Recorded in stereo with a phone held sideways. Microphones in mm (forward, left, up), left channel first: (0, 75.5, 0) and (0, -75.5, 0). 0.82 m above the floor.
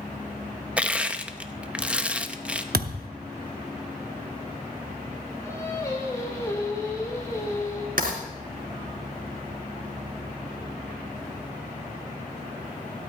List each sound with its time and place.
0.8 s crushing: 10° right (ahead or behind), 0.7 m
2.7 s a thud: 80° right, 0.8 m
5.4 s singing: 20° left (ahead or behind), 3 m
8.0 s writing: 65° right (ahead or behind), 4.5 m